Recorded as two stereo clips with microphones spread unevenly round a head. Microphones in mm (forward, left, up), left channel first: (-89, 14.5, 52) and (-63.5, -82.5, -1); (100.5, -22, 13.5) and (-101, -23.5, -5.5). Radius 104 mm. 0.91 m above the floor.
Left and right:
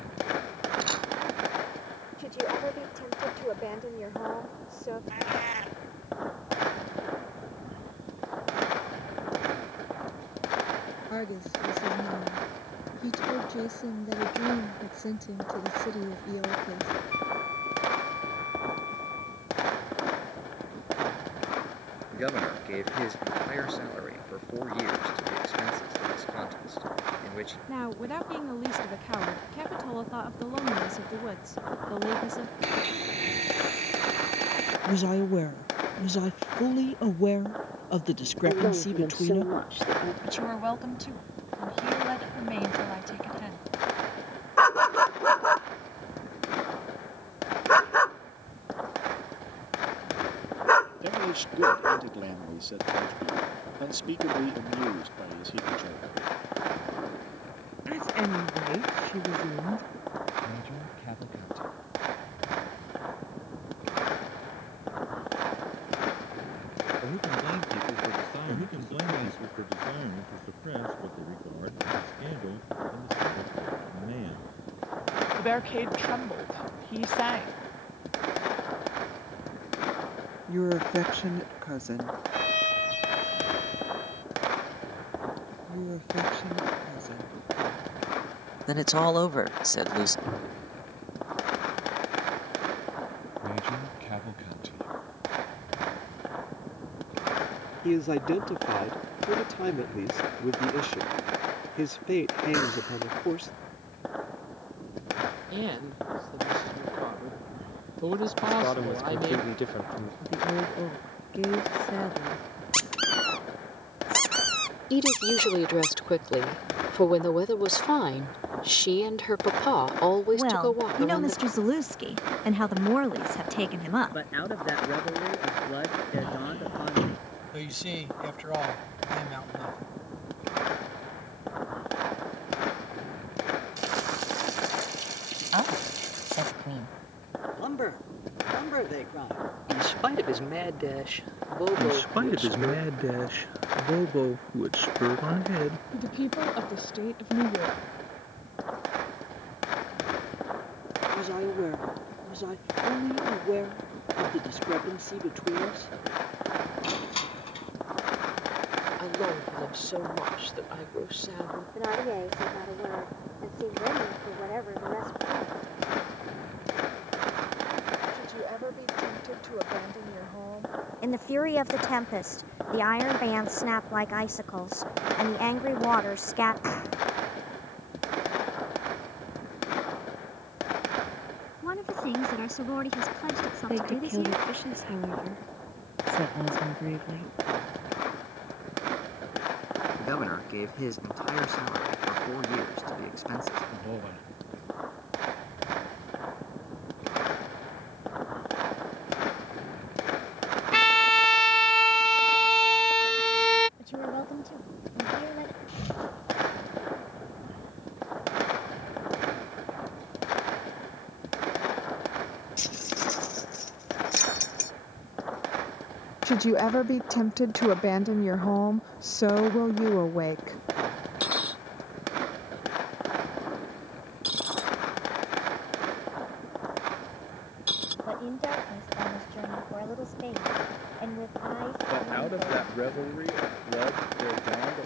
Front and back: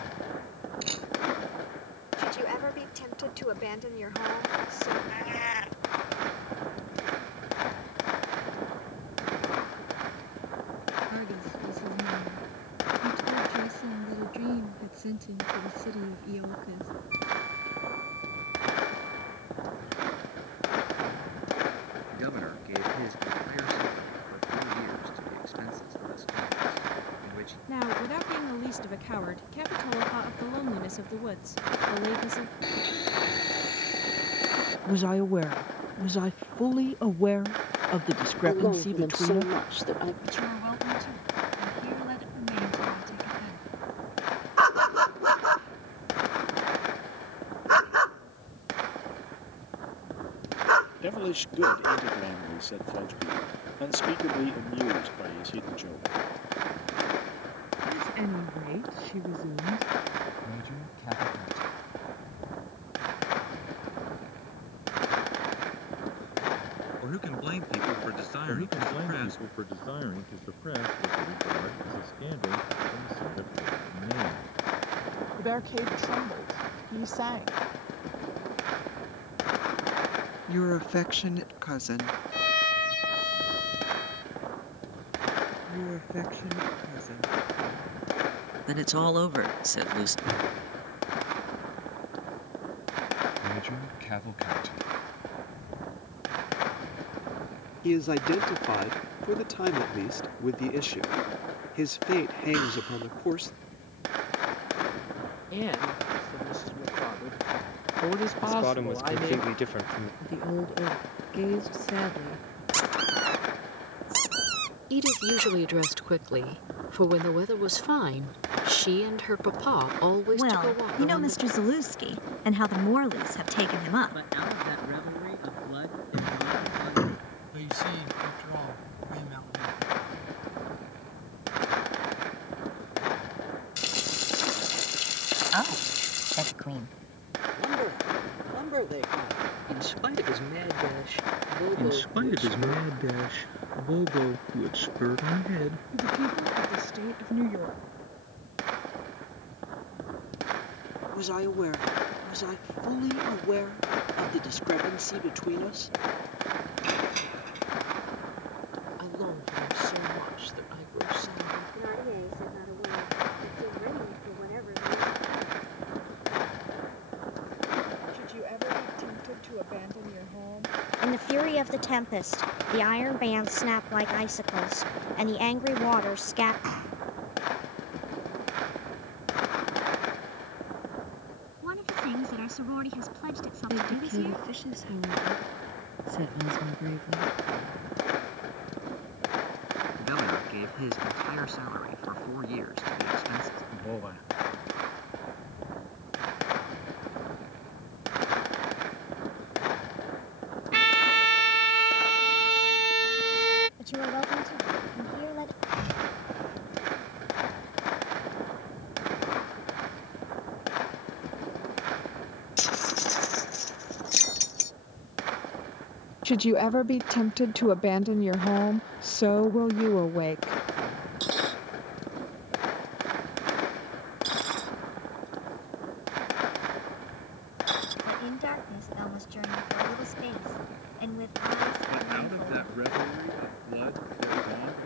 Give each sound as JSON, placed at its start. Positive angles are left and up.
{"t": 0.8, "sound": "a camera shutter", "azimuth_deg": -115}
{"t": 2.2, "sound": "a woman speaking", "azimuth_deg": 30}
{"t": 5.1, "sound": "a cat meowing", "azimuth_deg": -55}
{"t": 11.1, "sound": "a woman speaking", "azimuth_deg": 155}
{"t": 17.1, "sound": "a flute", "azimuth_deg": 100}
{"t": 22.1, "sound": "a man speaking", "azimuth_deg": -165}
{"t": 27.7, "sound": "a woman speaking", "azimuth_deg": -20}
{"t": 32.6, "sound": "a blender", "azimuth_deg": -70}
{"t": 34.9, "sound": "a woman speaking", "azimuth_deg": 85}
{"t": 38.5, "sound": "a man speaking", "azimuth_deg": 65}
{"t": 40.2, "sound": "a woman speaking", "azimuth_deg": -165}
{"t": 44.6, "sound": "a dog barking", "azimuth_deg": 160}
{"t": 51.0, "sound": "a man speaking", "azimuth_deg": -60}
{"t": 57.9, "sound": "a woman speaking", "azimuth_deg": -145}
{"t": 60.4, "sound": "a man speaking", "azimuth_deg": 75}
{"t": 67.0, "sound": "a man speaking", "azimuth_deg": 45}
{"t": 68.5, "sound": "a man speaking", "azimuth_deg": -65}
{"t": 75.4, "sound": "a woman speaking", "azimuth_deg": -135}
{"t": 80.5, "sound": "a woman speaking", "azimuth_deg": -15}
{"t": 82.3, "sound": "a violin", "azimuth_deg": 50}
{"t": 85.7, "sound": "a woman speaking", "azimuth_deg": -100}
{"t": 88.7, "sound": "a man speaking", "azimuth_deg": 170}
{"t": 90.2, "sound": "a cupboard door", "azimuth_deg": 85}
{"t": 93.4, "sound": "a man speaking", "azimuth_deg": -45}
{"t": 97.8, "sound": "a man speaking", "azimuth_deg": 50}
{"t": 102.5, "sound": "a gunshot", "azimuth_deg": 160}
{"t": 105.5, "sound": "a woman speaking", "azimuth_deg": -80}
{"t": 108.4, "sound": "a man speaking", "azimuth_deg": 40}
{"t": 110.2, "sound": "a woman speaking", "azimuth_deg": 0}
{"t": 112.7, "sound": "a squeak", "azimuth_deg": -175}
{"t": 114.9, "sound": "a woman speaking", "azimuth_deg": 155}
{"t": 120.3, "sound": "a woman speaking", "azimuth_deg": -10}
{"t": 124.1, "sound": "a man speaking", "azimuth_deg": 170}
{"t": 126.1, "sound": "hammering", "azimuth_deg": 75}
{"t": 127.5, "sound": "a man speaking", "azimuth_deg": -165}
{"t": 133.8, "sound": "a running tap", "azimuth_deg": -10}
{"t": 135.5, "sound": "a woman speaking", "azimuth_deg": -95}
{"t": 137.6, "sound": "a man speaking", "azimuth_deg": 115}
{"t": 139.7, "sound": "a man speaking", "azimuth_deg": -145}
{"t": 141.8, "sound": "a man speaking", "azimuth_deg": -145}
{"t": 145.9, "sound": "a woman speaking", "azimuth_deg": 155}
{"t": 151.1, "sound": "a woman speaking", "azimuth_deg": -5}
{"t": 156.8, "sound": "crushing", "azimuth_deg": 120}
{"t": 159.0, "sound": "a man speaking", "azimuth_deg": -170}
{"t": 161.8, "sound": "a woman speaking", "azimuth_deg": -150}
{"t": 168.1, "sound": "a woman speaking", "azimuth_deg": -125}
{"t": 171.0, "sound": "a woman speaking", "azimuth_deg": 0}
{"t": 176.6, "sound": "a gunshot", "azimuth_deg": 170}
{"t": 181.6, "sound": "a woman speaking", "azimuth_deg": 165}
{"t": 183.7, "sound": "a woman speaking", "azimuth_deg": -150}
{"t": 190.0, "sound": "a man speaking", "azimuth_deg": 160}
{"t": 193.7, "sound": "a man speaking", "azimuth_deg": -80}
{"t": 200.7, "sound": "a violin", "azimuth_deg": -155}
{"t": 203.8, "sound": "a woman speaking", "azimuth_deg": 70}
{"t": 205.7, "sound": "a thud", "azimuth_deg": 120}
{"t": 212.6, "sound": "keys jangling", "azimuth_deg": 60}
{"t": 216.2, "sound": "a woman speaking", "azimuth_deg": 20}
{"t": 221.2, "sound": "cutlery clinking", "azimuth_deg": -150}
{"t": 228.1, "sound": "a woman speaking", "azimuth_deg": 25}
{"t": 231.9, "sound": "a man speaking", "azimuth_deg": 160}